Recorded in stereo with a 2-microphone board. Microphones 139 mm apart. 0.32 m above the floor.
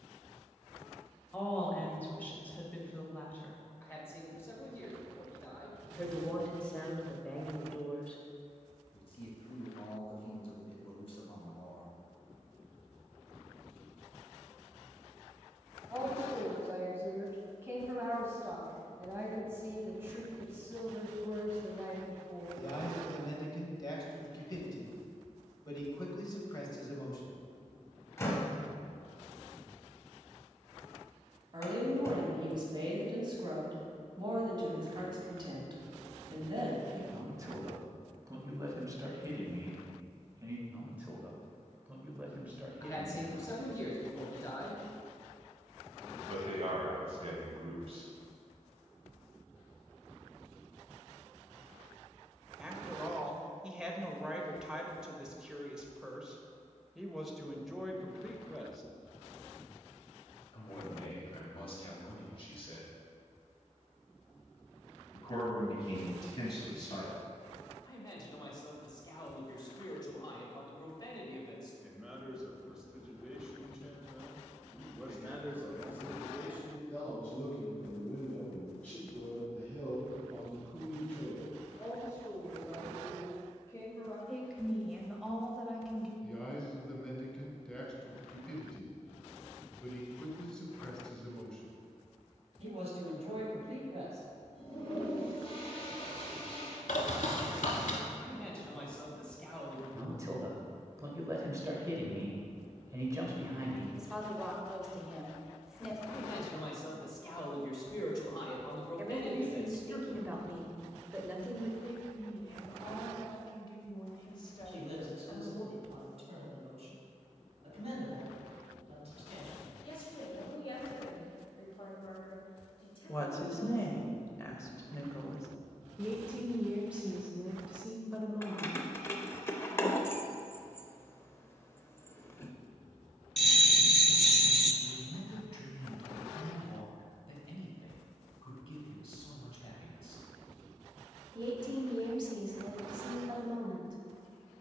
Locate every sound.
1.3 s a woman speaking: 15° left (ahead or behind), 1.2 m
3.8 s a man speaking: 20° left (ahead or behind), 1.4 m
5.9 s a woman speaking: 10° left (ahead or behind), 1.0 m
8.9 s a man speaking: 50° left (ahead or behind), 1.7 m
15.9 s a woman speaking: 20° right (ahead or behind), 1.9 m
22.6 s a man speaking: 35° left (ahead or behind), 1.4 m
28.2 s a door slam: 25° left (ahead or behind), 1.2 m
31.5 s a woman speaking: 40° right (ahead or behind), 2 m
37.1 s a man speaking: 25° right (ahead or behind), 1.5 m
40.7 s a man speaking: 10° right (ahead or behind), 1.4 m
42.8 s a man speaking: 35° left (ahead or behind), 1.8 m
46.2 s a man speaking: 55° right (ahead or behind), 1.6 m
52.6 s a woman speaking: 5° right (ahead or behind), 0.9 m
57.0 s a man speaking: centre (ahead or behind), 0.9 m
60.5 s a man speaking: 45° left (ahead or behind), 1.8 m
65.1 s a man speaking: 40° left (ahead or behind), 2.5 m
67.8 s a man speaking: 35° left (ahead or behind), 1.2 m
71.8 s a man speaking: 5° right (ahead or behind), 1.2 m
75.1 s a man speaking: 15° right (ahead or behind), 0.9 m
76.9 s a man speaking: 10° left (ahead or behind), 2 m
81.8 s a woman speaking: 25° left (ahead or behind), 1.4 m
84.3 s a woman speaking: centre (ahead or behind), 1.3 m
86.2 s a man speaking: 10° left (ahead or behind), 1.5 m
92.6 s a man speaking: 60° right (ahead or behind), 2.5 m
94.5 s a toilet flushing: 45° left (ahead or behind), 1.4 m
96.9 s a bird: 80° left, 0.9 m
98.2 s a man speaking: 5° left (ahead or behind), 1.6 m
99.9 s a man speaking: 25° right (ahead or behind), 1.3 m
103.9 s a woman speaking: 5° right (ahead or behind), 1.0 m
106.1 s a man speaking: 30° left (ahead or behind), 0.9 m
109.0 s a woman speaking: 15° right (ahead or behind), 0.9 m
111.8 s a woman speaking: 35° left (ahead or behind), 1.2 m
114.7 s a man speaking: 55° right (ahead or behind), 2.5 m
119.8 s a woman speaking: 45° left (ahead or behind), 1.5 m
123.1 s a woman speaking: 25° left (ahead or behind), 0.9 m
126.0 s a woman speaking: 10° right (ahead or behind), 0.9 m
128.4 s keys jangling: 20° left (ahead or behind), 0.5 m
133.4 s a bell: 5° left (ahead or behind), 0.6 m
134.8 s a man speaking: 50° left (ahead or behind), 1.9 m
141.3 s a woman speaking: 35° right (ahead or behind), 1.2 m